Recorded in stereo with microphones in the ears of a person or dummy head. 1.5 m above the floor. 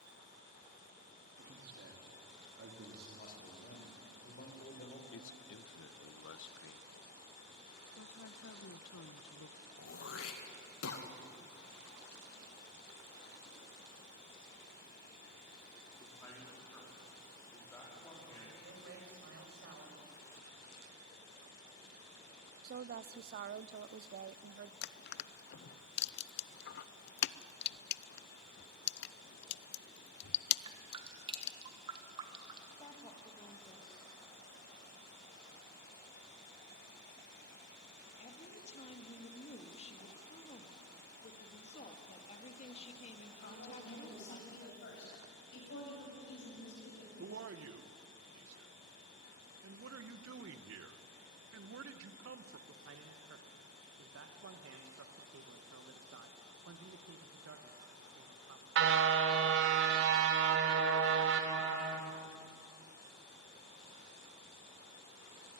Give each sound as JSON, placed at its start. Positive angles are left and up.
{"t": 1.4, "sound": "a man speaking", "side_deg": -55, "distance_m": 3.5}
{"t": 3.2, "sound": "a man speaking", "side_deg": 50, "distance_m": 5.0}
{"t": 5.1, "sound": "a man speaking", "side_deg": 75, "distance_m": 0.8}
{"t": 8.0, "sound": "a woman speaking", "side_deg": 80, "distance_m": 1.1}
{"t": 9.8, "sound": "throat clearing", "side_deg": 75, "distance_m": 2.0}
{"t": 16.0, "sound": "a man speaking", "side_deg": 15, "distance_m": 4.5}
{"t": 18.6, "sound": "a man speaking", "side_deg": -65, "distance_m": 6.5}
{"t": 22.6, "sound": "a woman speaking", "side_deg": -55, "distance_m": 0.6}
{"t": 24.8, "sound": "crushing", "side_deg": 65, "distance_m": 0.5}
{"t": 30.6, "sound": "dripping", "side_deg": -30, "distance_m": 1.6}
{"t": 32.7, "sound": "a woman speaking", "side_deg": 30, "distance_m": 2.0}
{"t": 38.2, "sound": "a woman speaking", "side_deg": 40, "distance_m": 2.5}
{"t": 43.4, "sound": "a woman speaking", "side_deg": 75, "distance_m": 8.5}
{"t": 47.2, "sound": "a man speaking", "side_deg": -80, "distance_m": 1.3}
{"t": 52.7, "sound": "a man speaking", "side_deg": -85, "distance_m": 1.5}
{"t": 58.8, "sound": "a car horn", "side_deg": -65, "distance_m": 2.0}